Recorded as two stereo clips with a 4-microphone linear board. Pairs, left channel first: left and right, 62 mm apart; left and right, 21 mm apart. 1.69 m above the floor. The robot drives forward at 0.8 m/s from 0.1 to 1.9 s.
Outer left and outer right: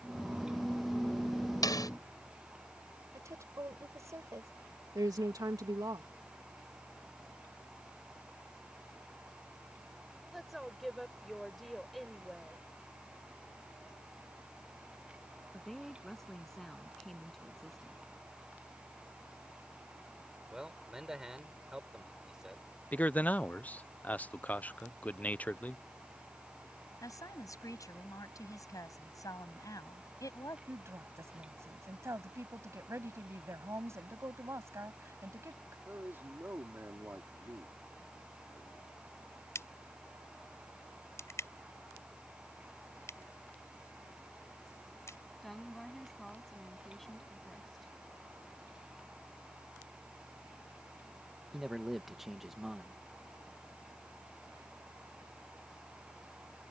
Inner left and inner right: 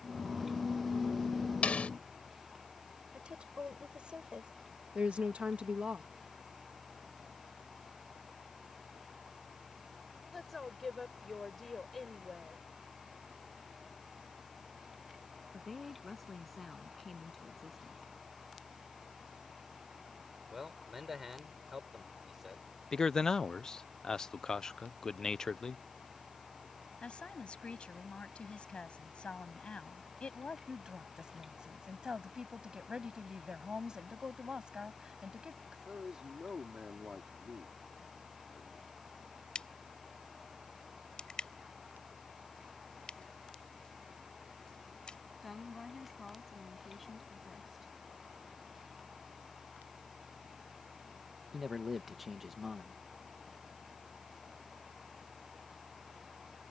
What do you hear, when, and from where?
1.6 s a snare drum: 80° left
3.1 s a woman speaking: 55° right (ahead or behind)
5.0 s a woman speaking: 85° right
10.3 s a woman speaking: centre (ahead or behind)
15.5 s a woman speaking: 5° left (ahead or behind)
20.5 s a man speaking: 10° right (ahead or behind)
22.9 s a man speaking: 25° left (ahead or behind)
27.0 s a woman speaking: 60° left (ahead or behind)
30.7 s a woman speaking: 45° right (ahead or behind)
35.9 s a man speaking: 35° right (ahead or behind)
39.5 s a crack: 45° left (ahead or behind)
45.4 s a woman speaking: centre (ahead or behind)
51.5 s a man speaking: 5° right (ahead or behind)